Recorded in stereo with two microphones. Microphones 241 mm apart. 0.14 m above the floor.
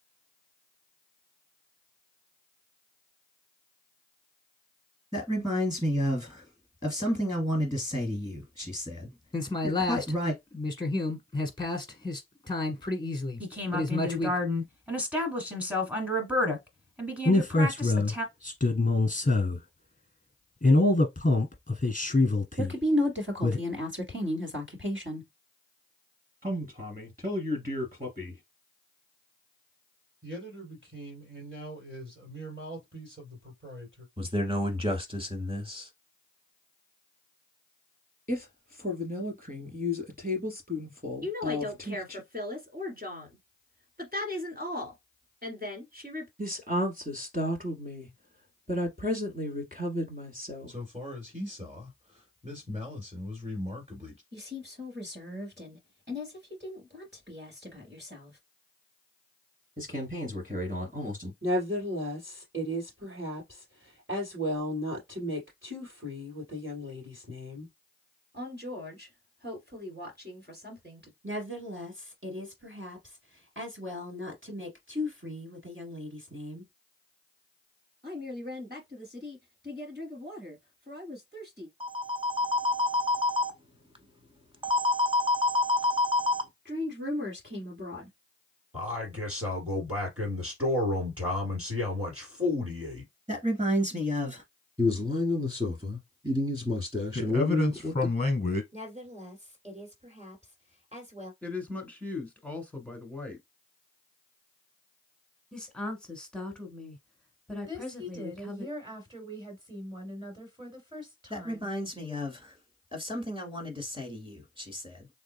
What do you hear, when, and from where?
5.1 s a man speaking: 15° right (ahead or behind), 1.8 m
9.3 s a man speaking: 20° left (ahead or behind), 1.1 m
13.4 s a woman speaking: 5° right (ahead or behind), 1.2 m
17.2 s a man speaking: 35° left (ahead or behind), 1.2 m
22.6 s a woman speaking: 55° right (ahead or behind), 1.7 m
26.4 s a man speaking: 35° right (ahead or behind), 2 m
30.2 s a man speaking: 50° right (ahead or behind), 3 m
34.2 s a man speaking: 20° right (ahead or behind), 1.2 m
38.3 s a woman speaking: 40° right (ahead or behind), 3 m
41.2 s a woman speaking: 40° right (ahead or behind), 1.6 m
46.4 s a woman speaking: 35° right (ahead or behind), 1.2 m
50.7 s a man speaking: 25° right (ahead or behind), 1.8 m
54.3 s a woman speaking: 45° right (ahead or behind), 2.5 m
59.8 s a man speaking: 35° right (ahead or behind), 2.5 m
61.4 s a woman speaking: 55° right (ahead or behind), 3 m
68.3 s a woman speaking: 45° right (ahead or behind), 2.5 m
71.2 s a woman speaking: 55° right (ahead or behind), 2.5 m
78.0 s a woman speaking: 45° right (ahead or behind), 2.5 m
81.8 s a phone ringing: 20° right (ahead or behind), 0.6 m
86.7 s a woman speaking: 50° right (ahead or behind), 1.9 m
88.7 s a man speaking: 65° right (ahead or behind), 3 m
93.3 s a man speaking: 30° right (ahead or behind), 1.5 m
94.8 s a man speaking: 20° right (ahead or behind), 2 m
97.2 s a man speaking: 25° left (ahead or behind), 1.2 m
98.7 s a woman speaking: 30° right (ahead or behind), 1.7 m
101.4 s a woman speaking: 5° left (ahead or behind), 1.0 m
105.5 s a woman speaking: 5° left (ahead or behind), 1.1 m
107.7 s a woman speaking: 20° right (ahead or behind), 1.9 m
111.3 s a man speaking: 20° right (ahead or behind), 1.3 m